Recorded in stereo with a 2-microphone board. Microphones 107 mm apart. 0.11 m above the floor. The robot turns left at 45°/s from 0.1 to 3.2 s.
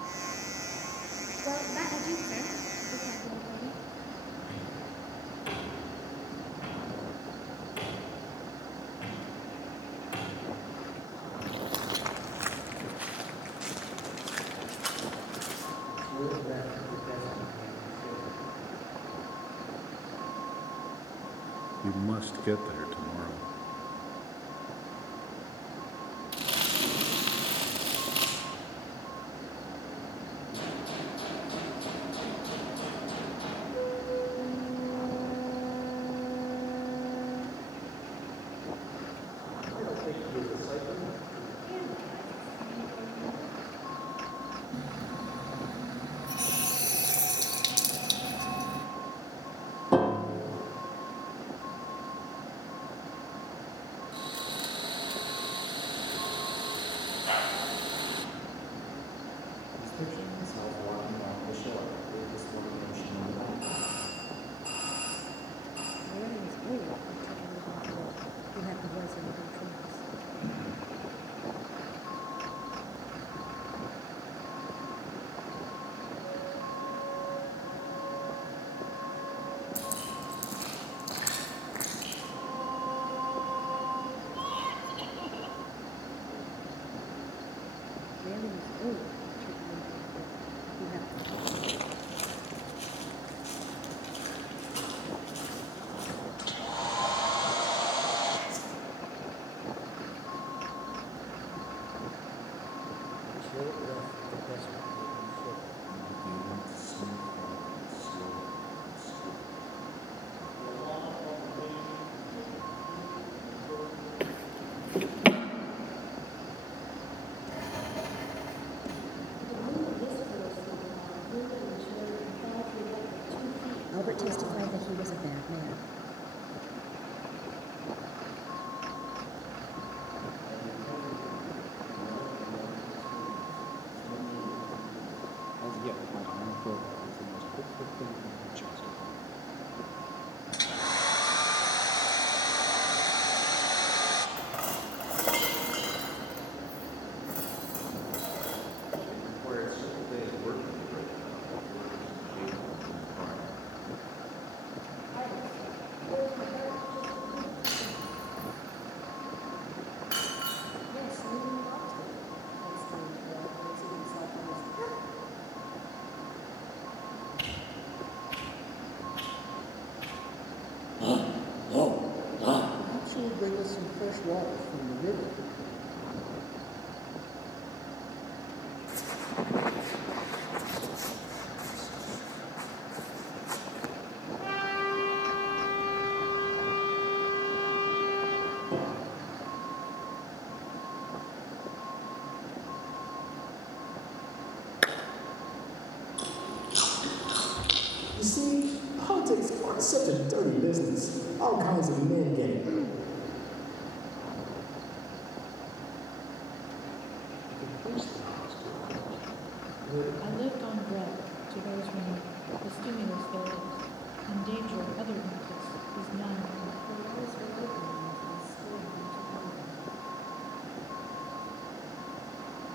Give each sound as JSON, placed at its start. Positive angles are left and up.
{"t": 1.4, "sound": "a woman speaking", "azimuth_deg": -150, "distance_m": 2.0}
{"t": 4.4, "sound": "a cupboard door", "side_deg": 45, "distance_m": 7.5}
{"t": 11.4, "sound": "footsteps", "side_deg": -65, "distance_m": 0.8}
{"t": 15.9, "sound": "a man speaking", "side_deg": 15, "distance_m": 6.5}
{"t": 21.8, "sound": "a man speaking", "side_deg": -20, "distance_m": 1.1}
{"t": 26.3, "sound": "crumpling", "side_deg": -45, "distance_m": 4.0}
{"t": 30.5, "sound": "a gunshot", "side_deg": 55, "distance_m": 5.5}
{"t": 33.7, "sound": "a flute", "side_deg": 55, "distance_m": 1.2}
{"t": 39.7, "sound": "a man speaking", "side_deg": 15, "distance_m": 5.5}
{"t": 41.6, "sound": "a woman speaking", "side_deg": -5, "distance_m": 8.5}
{"t": 44.7, "sound": "a running tap", "side_deg": -40, "distance_m": 1.2}
{"t": 49.9, "sound": "a piano", "side_deg": 0, "distance_m": 1.6}
{"t": 54.1, "sound": "sawing", "side_deg": -45, "distance_m": 2.0}
{"t": 57.2, "sound": "a dog barking", "side_deg": 55, "distance_m": 4.5}
{"t": 59.8, "sound": "a man speaking", "side_deg": 80, "distance_m": 6.5}
{"t": 63.6, "sound": "a doorbell", "side_deg": 15, "distance_m": 4.5}
{"t": 66.0, "sound": "a woman speaking", "side_deg": 25, "distance_m": 1.4}
{"t": 70.4, "sound": "throat clearing", "side_deg": 50, "distance_m": 3.0}
{"t": 76.2, "sound": "a flute", "side_deg": 65, "distance_m": 3.5}
{"t": 79.8, "sound": "dripping", "side_deg": 60, "distance_m": 5.0}
{"t": 82.2, "sound": "singing", "side_deg": -20, "distance_m": 3.0}
{"t": 84.2, "sound": "laughter", "side_deg": -15, "distance_m": 3.0}
{"t": 88.2, "sound": "a woman speaking", "side_deg": 10, "distance_m": 1.7}
{"t": 91.1, "sound": "footsteps", "side_deg": 35, "distance_m": 0.7}
{"t": 96.4, "sound": "a hair dryer", "side_deg": 40, "distance_m": 3.0}
{"t": 98.5, "sound": "a whoosh", "side_deg": 5, "distance_m": 4.0}
{"t": 103.3, "sound": "a man speaking", "side_deg": -5, "distance_m": 3.5}
{"t": 105.9, "sound": "a man speaking", "side_deg": 75, "distance_m": 5.5}
{"t": 110.6, "sound": "a man speaking", "side_deg": 45, "distance_m": 5.0}
{"t": 114.2, "sound": "a drawer", "side_deg": -15, "distance_m": 1.3}
{"t": 117.0, "sound": "writing", "side_deg": 30, "distance_m": 7.0}
{"t": 119.4, "sound": "a woman speaking", "side_deg": 65, "distance_m": 5.0}
{"t": 123.9, "sound": "a woman speaking", "side_deg": -35, "distance_m": 1.4}
{"t": 130.4, "sound": "a man speaking", "side_deg": 70, "distance_m": 6.5}
{"t": 135.6, "sound": "a man speaking", "side_deg": 5, "distance_m": 2.5}
{"t": 140.5, "sound": "a hair dryer", "side_deg": 40, "distance_m": 1.4}
{"t": 144.4, "sound": "dishes clattering", "side_deg": 10, "distance_m": 5.0}
{"t": 149.1, "sound": "a man speaking", "side_deg": 15, "distance_m": 6.0}
{"t": 155.1, "sound": "a woman speaking", "side_deg": 65, "distance_m": 10.0}
{"t": 157.6, "sound": "breaking glass", "side_deg": -30, "distance_m": 7.0}
{"t": 160.9, "sound": "a woman speaking", "side_deg": 35, "distance_m": 5.0}
{"t": 164.8, "sound": "a gasp", "side_deg": 30, "distance_m": 7.0}
{"t": 167.4, "sound": "a whoosh", "side_deg": -30, "distance_m": 5.0}
{"t": 171.0, "sound": "a shout", "side_deg": 65, "distance_m": 3.5}
{"t": 172.8, "sound": "a man speaking", "side_deg": 35, "distance_m": 2.5}
{"t": 178.9, "sound": "a squeak", "side_deg": 30, "distance_m": 1.9}
{"t": 184.4, "sound": "a trumpet", "side_deg": 75, "distance_m": 10.0}
{"t": 188.7, "sound": "a piano", "side_deg": -55, "distance_m": 1.4}
{"t": 194.8, "sound": "a clap", "side_deg": 10, "distance_m": 1.5}
{"t": 196.2, "sound": "chewing", "side_deg": 70, "distance_m": 5.0}
{"t": 198.2, "sound": "a man speaking", "side_deg": -40, "distance_m": 7.0}
{"t": 202.6, "sound": "throat clearing", "side_deg": 0, "distance_m": 0.9}
{"t": 207.5, "sound": "a man speaking", "side_deg": -55, "distance_m": 3.0}
{"t": 210.2, "sound": "a woman speaking", "side_deg": 5, "distance_m": 3.0}
{"t": 216.9, "sound": "a woman speaking", "side_deg": 75, "distance_m": 5.5}